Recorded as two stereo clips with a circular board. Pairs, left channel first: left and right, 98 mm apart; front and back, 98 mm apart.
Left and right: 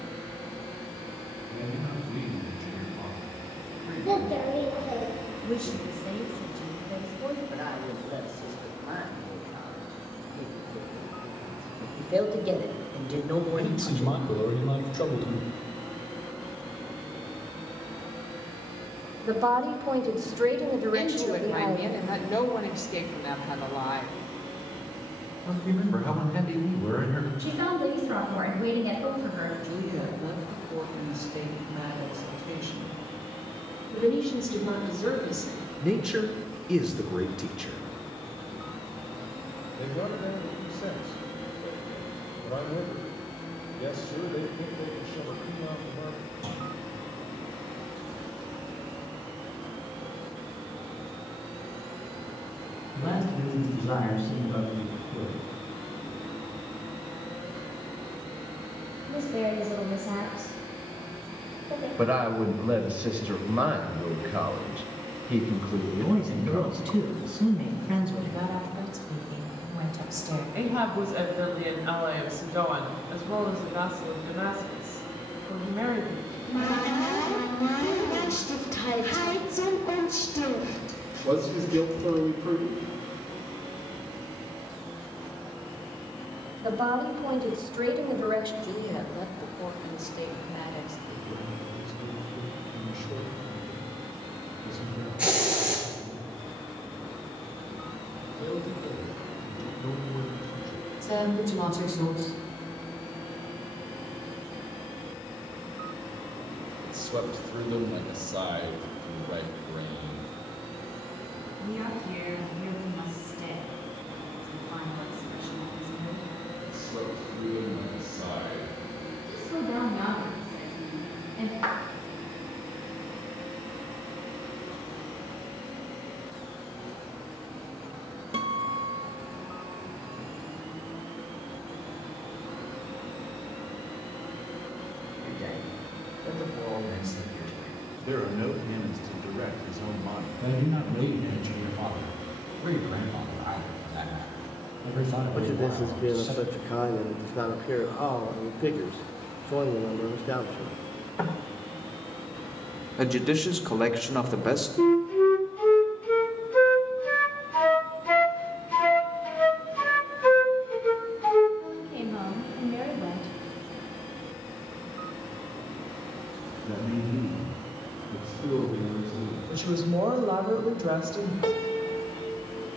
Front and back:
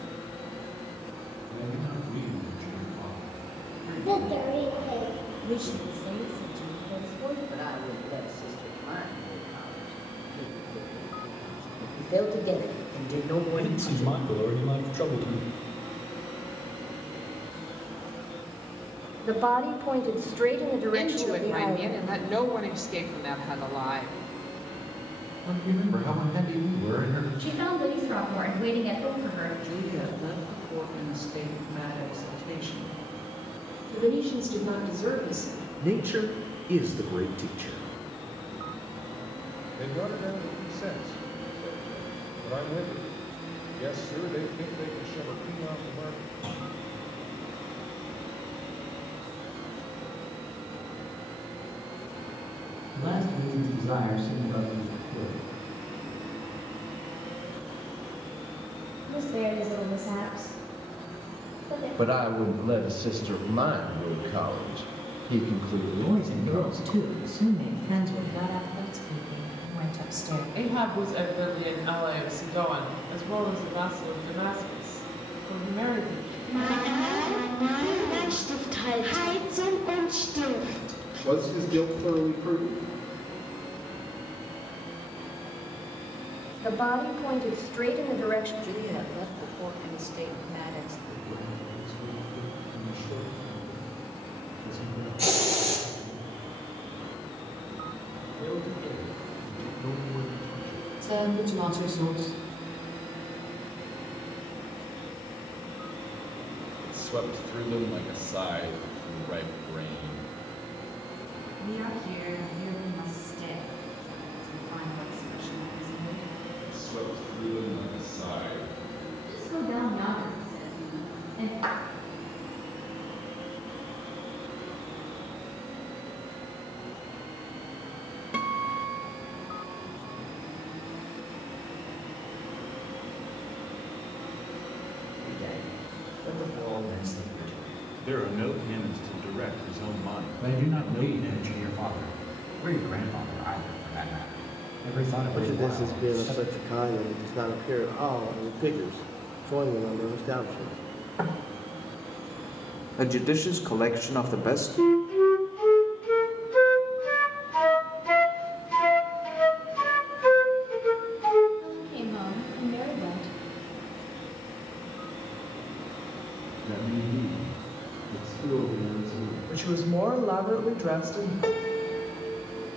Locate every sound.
1.5 s a man speaking: straight behind, 5 m
4.0 s a child speaking: 165° left, 3.5 m
5.4 s a woman speaking: 170° left, 1.9 m
7.5 s a woman speaking: 150° right, 3.5 m
12.0 s a man speaking: 25° right, 1.3 m
13.6 s a man speaking: 60° left, 1.1 m
19.2 s a woman speaking: 120° right, 1.2 m
20.9 s a woman speaking: 100° left, 1.1 m
25.4 s a man speaking: 160° left, 1.6 m
27.4 s a woman speaking: 150° right, 5 m
29.6 s a woman speaking: 150° right, 4.5 m
33.9 s a woman speaking: 175° left, 4.5 m
35.8 s a man speaking: 165° right, 0.9 m
39.8 s a man speaking: 95° left, 1.2 m
46.4 s a clunk: 140° right, 4.5 m
53.0 s a man speaking: 155° left, 5 m
59.1 s a woman speaking: 155° right, 2 m
62.0 s a woman speaking: 165° right, 1.4 m
65.9 s a man speaking: 170° right, 3.5 m
68.2 s a woman speaking: 140° right, 2.5 m
70.5 s a woman speaking: 155° right, 2.5 m
76.3 s a cupboard door: 115° left, 1.3 m
81.2 s a man speaking: 145° right, 4 m
86.6 s a woman speaking: 75° right, 1.4 m
88.6 s a woman speaking: 125° left, 1.6 m
91.1 s a man speaking: straight behind, 4.5 m
95.2 s a hiss: 170° right, 3 m
98.2 s a man speaking: 65° left, 1.4 m
101.0 s a woman speaking: 150° left, 2.5 m
106.8 s a man speaking: 110° right, 1.2 m
111.6 s a woman speaking: 160° right, 4.5 m
116.6 s a man speaking: 150° right, 3.5 m
119.2 s a woman speaking: 175° right, 4.5 m
121.6 s a clap: 165° right, 4 m
128.3 s a guitar: 105° right, 0.7 m
135.2 s a man speaking: 170° left, 4.5 m
138.0 s a man speaking: 110° right, 1.3 m
140.4 s a man speaking: 115° right, 2 m
145.3 s a man speaking: 140° left, 0.8 m
151.2 s knocking: 135° left, 1.3 m
153.0 s a man speaking: 5° right, 0.8 m
154.8 s a flute: 55° left, 0.6 m
161.6 s a woman speaking: 160° right, 2.5 m
166.7 s a man speaking: 165° right, 4 m
169.5 s a woman speaking: 110° right, 1.5 m
171.4 s a piano: 55° left, 0.9 m